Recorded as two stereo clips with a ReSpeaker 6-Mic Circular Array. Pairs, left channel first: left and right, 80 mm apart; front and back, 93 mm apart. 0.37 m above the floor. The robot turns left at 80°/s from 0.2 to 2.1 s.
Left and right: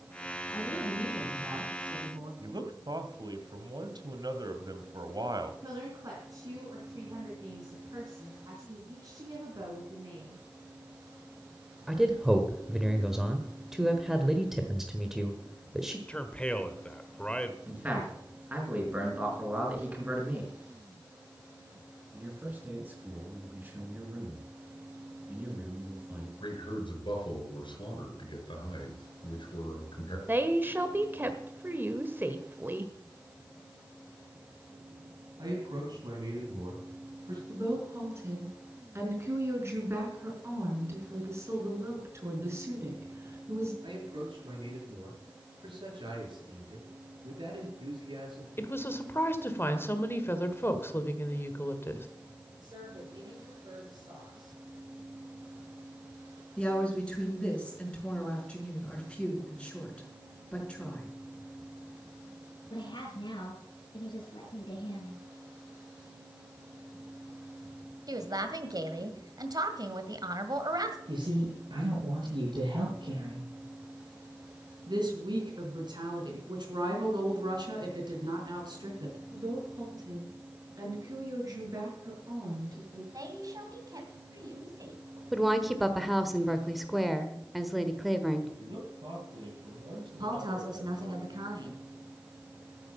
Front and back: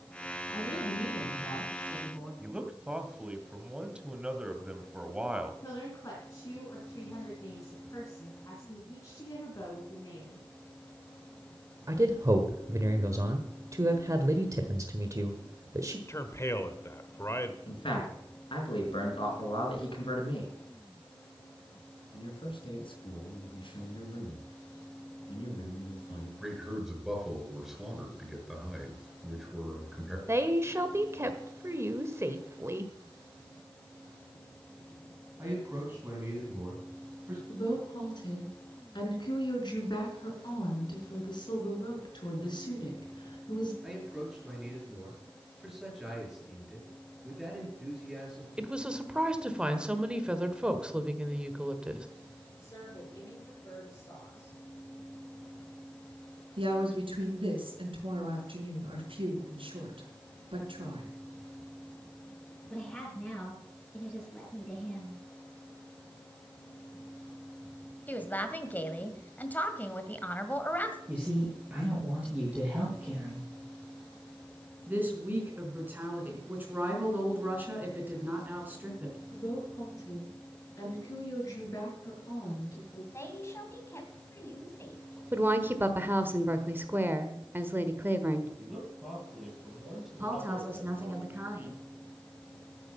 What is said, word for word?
He looked thoughtfully from one to another of them for a while. Miller collected two or three hundred names in person, asking each to give a bow with a name. I did hope, Venerian goes on, to have had Lady Tippins to meet you, but she turned pale at that, for I had... In fact, I believe Byrne thought for a while that he converted me. On your first day at school, you'll be shown your room. In your room, you'll find great herds of buffalo were slaughtered to get the hides, which were compared... They shall be kept for you safely. I approached my native north. The boat halted, and Cuyo drew back her arm to flick a silver rope toward the Sudic, who was... I approached my native north, for such I esteemed it, with that enthusiasm... It was a surprise to find so many feathered folks living in the eucalyptus. The hours between this and tomorrow afternoon are few and short, but try. What I have now, it'll just let me to him. He was laughing gaily and talking with the Honorable Erasmus. You see, I don't want you to help Karen. This week of brutality, which rivaled old Russia if it did not outstrip it. The boat halted, and Cuyo drew back her arm to flick... They shall be kept for you safely. But why keep up a house in Berkeley Square, as Lady Clavering? Paul tells us nothing of the kind.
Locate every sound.
0.5 s a woman speaking: 45° left, 3.5 m; by 2.3 s 85° right, 3.5 m
2.4 s a man speaking: 100° right, 1.7 m
5.6 s a woman speaking: 50° right, 3.5 m
11.9 s a man speaking: 170° right, 1.3 m
16.1 s a man speaking: 25° left, 1.2 m
17.7 s a man speaking: 20° right, 4.5 m
22.1 s a man speaking: 25° right, 5 m
26.4 s a man speaking: 90° left, 4.5 m
30.3 s a woman speaking: 135° right, 1.0 m
35.4 s a man speaking: 110° right, 3.5 m
37.5 s a woman speaking: 35° right, 5 m
43.8 s a man speaking: 90° right, 7.5 m
48.6 s a woman speaking: 110° left, 1.5 m
52.6 s a woman speaking: 55° right, 8 m
56.6 s a woman speaking: 165° left, 5.5 m
62.7 s a woman speaking: 75° left, 4.5 m
68.1 s a woman speaking: 70° right, 1.7 m
71.1 s a man speaking: 100° right, 6 m
74.9 s a woman speaking: 110° right, 4.5 m
79.3 s a woman speaking: 50° right, 6.5 m
83.1 s a woman speaking: 55° right, 3 m
85.3 s a woman speaking: 175° right, 1.4 m
88.6 s a man speaking: 90° right, 9 m
90.2 s a woman speaking: 115° right, 3.5 m